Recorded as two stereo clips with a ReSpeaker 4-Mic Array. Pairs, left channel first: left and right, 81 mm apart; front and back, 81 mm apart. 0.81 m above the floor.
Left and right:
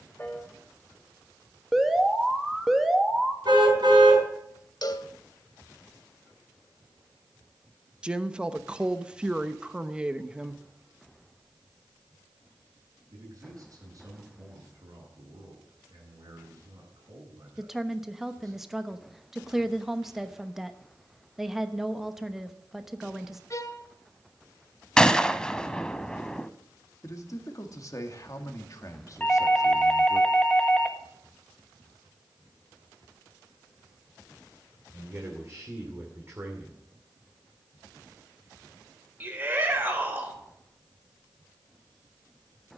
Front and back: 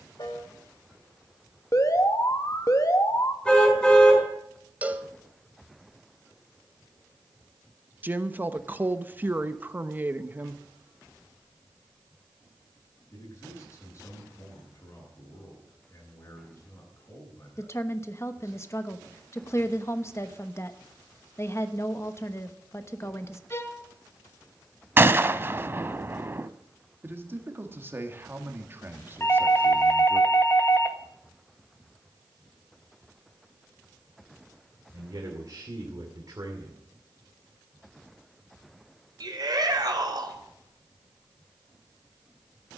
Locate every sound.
0.2 s a piano: 25° left, 2.5 m
1.7 s an alarm: 5° right, 1.5 m
3.5 s a car horn: 75° right, 4.5 m
4.8 s a cowbell: 110° left, 1.2 m
8.0 s a woman speaking: 150° right, 0.8 m
13.1 s a man speaking: 50° right, 9.5 m
17.6 s a woman speaking: 10° right, 1.0 m
23.5 s a violin: 50° left, 1.1 m
25.0 s a gunshot: 160° left, 0.7 m
27.0 s a man speaking: 125° left, 1.9 m
29.2 s a doorbell: 30° left, 1.6 m
34.9 s a man speaking: 145° right, 2.5 m
39.2 s a shout: 150° right, 4 m